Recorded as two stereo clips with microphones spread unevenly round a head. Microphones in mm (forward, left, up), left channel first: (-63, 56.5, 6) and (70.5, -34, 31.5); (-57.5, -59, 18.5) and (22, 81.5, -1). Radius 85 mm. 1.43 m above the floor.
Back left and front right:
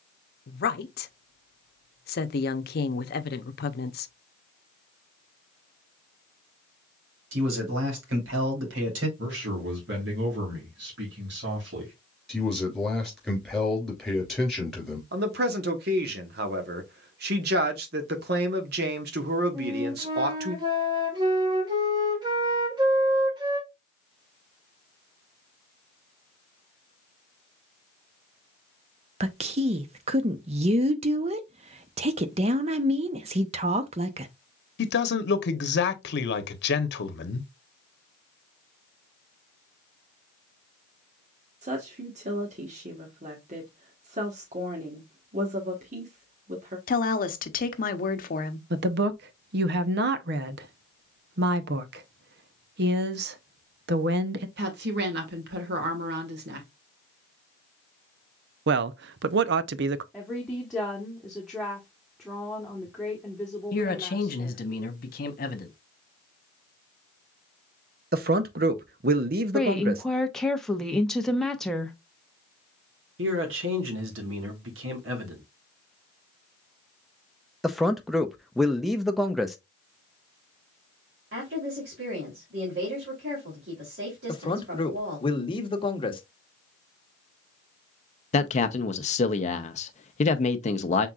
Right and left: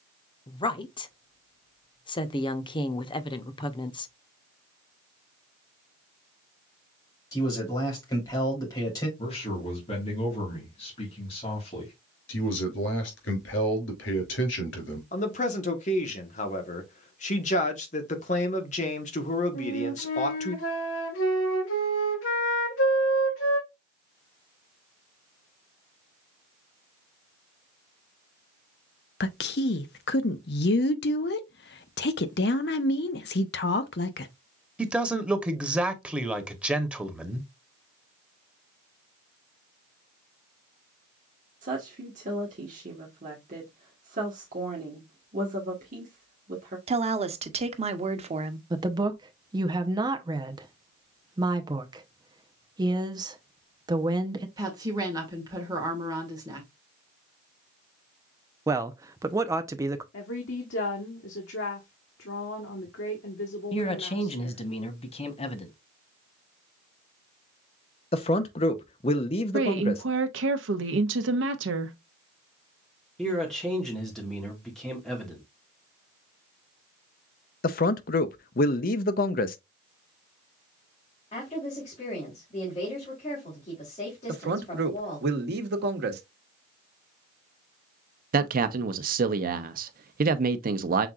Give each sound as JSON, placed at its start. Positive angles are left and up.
{"t": 0.5, "sound": "a woman speaking", "azimuth_deg": 175, "distance_m": 0.7}
{"t": 7.3, "sound": "a man speaking", "azimuth_deg": -50, "distance_m": 3.0}
{"t": 9.2, "sound": "a man speaking", "azimuth_deg": -60, "distance_m": 2.5}
{"t": 12.3, "sound": "a man speaking", "azimuth_deg": -125, "distance_m": 3.0}
{"t": 15.1, "sound": "a man speaking", "azimuth_deg": -70, "distance_m": 1.1}
{"t": 19.6, "sound": "a flute", "azimuth_deg": -100, "distance_m": 1.5}
{"t": 29.2, "sound": "a woman speaking", "azimuth_deg": -90, "distance_m": 0.7}
{"t": 34.8, "sound": "a man speaking", "azimuth_deg": 140, "distance_m": 0.9}
{"t": 41.6, "sound": "a woman speaking", "azimuth_deg": 15, "distance_m": 1.4}
{"t": 46.9, "sound": "a woman speaking", "azimuth_deg": 110, "distance_m": 0.9}
{"t": 48.7, "sound": "a woman speaking", "azimuth_deg": -10, "distance_m": 0.7}
{"t": 54.6, "sound": "a woman speaking", "azimuth_deg": -10, "distance_m": 1.7}
{"t": 58.7, "sound": "a man speaking", "azimuth_deg": -15, "distance_m": 0.5}
{"t": 60.1, "sound": "a woman speaking", "azimuth_deg": -125, "distance_m": 1.2}
{"t": 63.7, "sound": "a man speaking", "azimuth_deg": -175, "distance_m": 1.0}
{"t": 68.1, "sound": "a man speaking", "azimuth_deg": -65, "distance_m": 0.6}
{"t": 69.5, "sound": "a woman speaking", "azimuth_deg": 55, "distance_m": 0.8}
{"t": 73.2, "sound": "a man speaking", "azimuth_deg": -35, "distance_m": 1.6}
{"t": 77.6, "sound": "a man speaking", "azimuth_deg": -115, "distance_m": 0.6}
{"t": 81.3, "sound": "a woman speaking", "azimuth_deg": -65, "distance_m": 3.0}
{"t": 84.3, "sound": "a man speaking", "azimuth_deg": 85, "distance_m": 1.0}
{"t": 88.3, "sound": "a man speaking", "azimuth_deg": 95, "distance_m": 0.7}